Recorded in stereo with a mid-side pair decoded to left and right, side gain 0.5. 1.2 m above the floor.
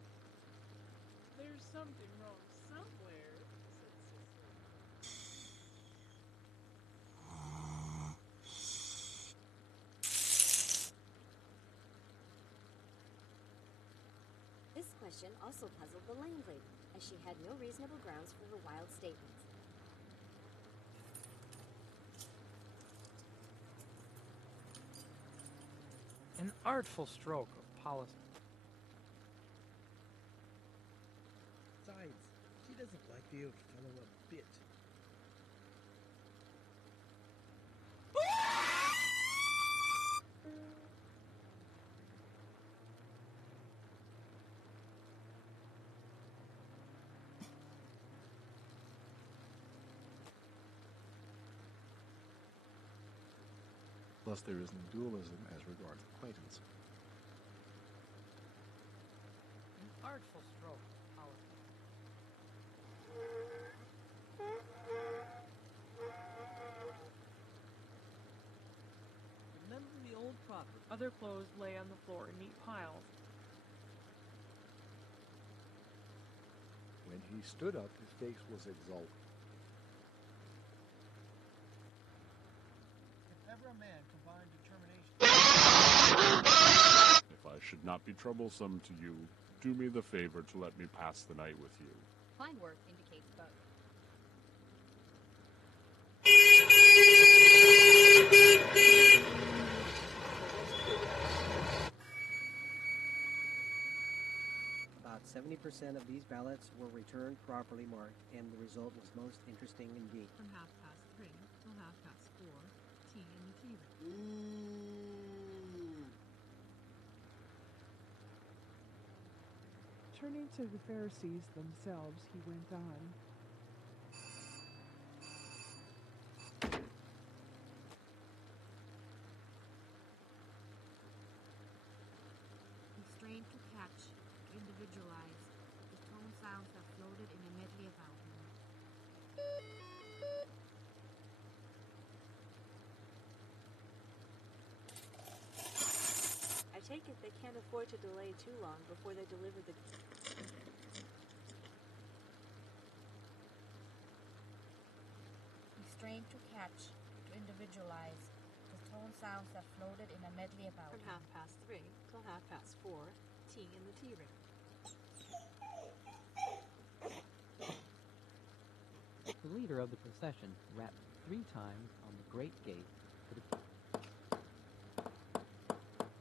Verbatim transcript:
There's something wrong somewhere, said Cicely. This question also puzzled the landlady, as she had no reasonable grounds for her wild statements. An artful stroke of policy. Besides, she doesn't like the old fellow a bit. Plus, there isn't dualism as regards acquaintance. An artful stroke of policy. Remember the old proverb. Other clothes lay on the floor in neat piles. When he stood up, his face was exalted. If ever a man combined determination... If I should not be troublesome to you, do me the favor to let me pass the night with you. Fine work indicates both. About seventy percent of these ballots were returned properly marked, and the result was most interesting indeed. From half past three till half past four, tea in the tea room. Mm. Turning to the Pharisees themselves, he went on. We strained to catch, individualize, the tone sounds that floated in a medley about him. I take it they can't afford to delay too long before they deliver the... We strained to catch, to individualize, the tone sounds that floated in a medley about him. From half past three till half past four, tea in the tea room. The leader of the procession rapped three times on the great gate for the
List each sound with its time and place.
1.4 s a woman speaking: 40° left; by 4.9 s 65° left
5.0 s snoring: 25° right
10.0 s a rattle: 5° right
14.8 s a woman speaking: 45° left
20.9 s keys jangling: 50° right
26.4 s a man speaking: straight ahead
31.8 s a man speaking: 25° left
38.1 s a scream: 15° left
40.4 s a piano: 15° right
47.4 s a snare drum: 5° right
54.2 s a man speaking: 15° right
59.8 s a man speaking: 30° left
62.8 s a squeak: straight ahead
69.5 s a man speaking: 70° left
70.9 s a woman speaking: 15° right
77.1 s a man speaking: 15° left
83.3 s a man speaking: 55° right
85.2 s a scream: 55° right
87.3 s a man speaking: 45° right
92.4 s a woman speaking: 35° right
96.2 s a car horn: 30° left
102.0 s a flute: 20° right
105.0 s a man speaking: 65° right
110.4 s a woman speaking: 5° left
114.0 s a shout: 10° left
120.1 s a woman speaking: 10° right
124.1 s a doorbell: 55° right
126.6 s a gunshot: straight ahead
133.0 s a woman speaking: 25° right
139.4 s a doorbell: straight ahead
144.9 s a dropped coin: 20° right
146.7 s a woman speaking: 20° right
149.9 s a rattle: 15° left
155.8 s a woman speaking: 25° right
160.9 s a woman speaking: 15° right
164.8 s a dog barking: 20° right
169.4 s a man speaking: 50° left
173.5 s tapping: 45° left